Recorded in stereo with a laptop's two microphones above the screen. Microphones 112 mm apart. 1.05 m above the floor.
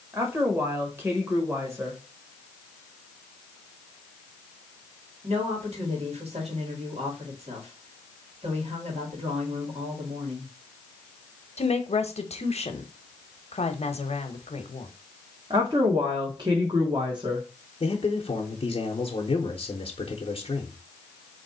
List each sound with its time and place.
0.1 s a woman speaking: 20° right (ahead or behind), 1.1 m
5.2 s a woman speaking: 70° right (ahead or behind), 2 m
11.6 s a woman speaking: 70° left (ahead or behind), 0.8 m
15.5 s a woman speaking: 45° right (ahead or behind), 1.3 m
17.8 s a man speaking: 50° left (ahead or behind), 0.8 m